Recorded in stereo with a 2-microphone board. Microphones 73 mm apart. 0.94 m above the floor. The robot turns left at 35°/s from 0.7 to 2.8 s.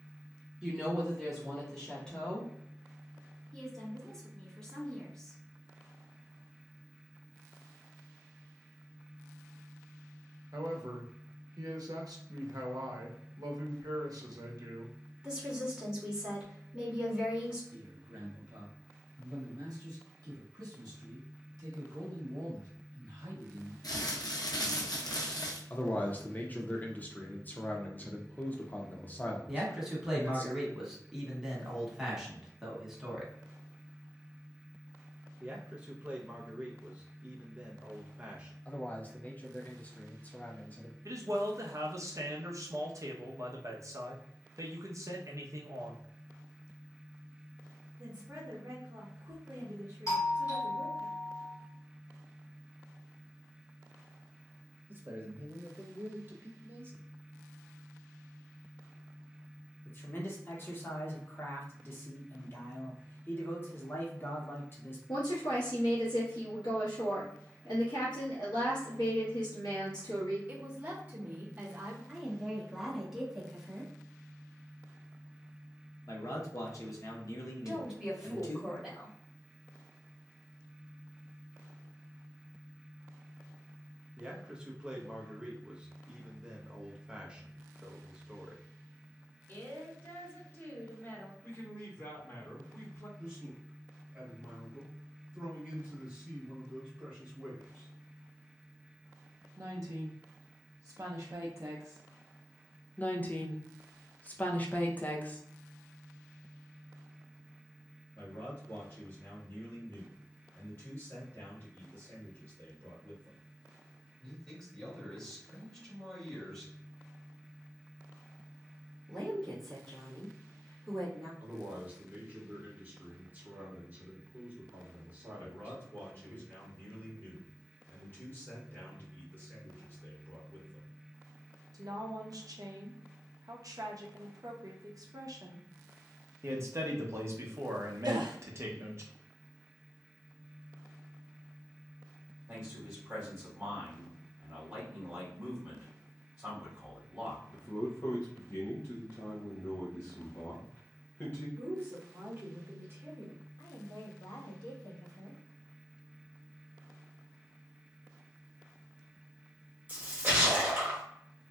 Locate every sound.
0.6 s a woman speaking: 10° right (ahead or behind), 0.8 m; by 2.5 s 15° left (ahead or behind), 0.8 m
3.5 s a woman speaking: 10° left (ahead or behind), 1.5 m
10.5 s a man speaking: 60° right (ahead or behind), 0.9 m
15.2 s a woman speaking: 15° right (ahead or behind), 1.7 m
17.7 s a man speaking: 55° right (ahead or behind), 1.1 m
23.8 s crumpling: 65° left (ahead or behind), 0.7 m
25.7 s a man speaking: 25° left (ahead or behind), 0.6 m
29.5 s a man speaking: 5° right (ahead or behind), 1.1 m
35.4 s a man speaking: 15° right (ahead or behind), 0.5 m
38.6 s a man speaking: 20° left (ahead or behind), 0.8 m
41.0 s a man speaking: 45° right (ahead or behind), 0.7 m
48.0 s a woman speaking: 40° right (ahead or behind), 0.9 m
50.1 s a doorbell: 45° left (ahead or behind), 1.6 m
54.9 s a man speaking: 30° right (ahead or behind), 0.8 m
59.9 s a man speaking: 30° left (ahead or behind), 0.9 m
65.1 s a woman speaking: 70° left (ahead or behind), 0.9 m
70.5 s a woman speaking: 30° right (ahead or behind), 1.1 m
72.1 s a woman speaking: 10° right (ahead or behind), 1.2 m
76.1 s a man speaking: 50° left (ahead or behind), 0.9 m
77.6 s a woman speaking: 10° right (ahead or behind), 2.0 m
84.2 s a man speaking: 15° right (ahead or behind), 0.7 m
89.5 s a woman speaking: 30° left (ahead or behind), 1.7 m
91.4 s a man speaking: 40° left (ahead or behind), 1.2 m
93.2 s a man speaking: 20° right (ahead or behind), 1.6 m
99.6 s a woman speaking: 45° right (ahead or behind), 0.5 m
103.0 s a woman speaking: 20° left (ahead or behind), 0.5 m
108.2 s a man speaking: 35° left (ahead or behind), 2.0 m
114.2 s a man speaking: 5° left (ahead or behind), 1.9 m
119.1 s a woman speaking: 5° left (ahead or behind), 1.7 m
121.4 s a man speaking: 25° right (ahead or behind), 1.9 m
125.4 s a man speaking: 30° left (ahead or behind), 1.7 m
131.7 s a woman speaking: 55° right (ahead or behind), 0.7 m
136.4 s a man speaking: 40° right (ahead or behind), 0.7 m
138.0 s a gasp: 70° right (ahead or behind), 0.5 m
142.5 s a man speaking: 15° right (ahead or behind), 2.0 m
147.5 s a man speaking: 30° left (ahead or behind), 0.8 m
151.6 s a woman speaking: 35° right (ahead or behind), 1.1 m
153.6 s a woman speaking: 65° left (ahead or behind), 1.1 m
159.9 s a splash: 25° right (ahead or behind), 1.4 m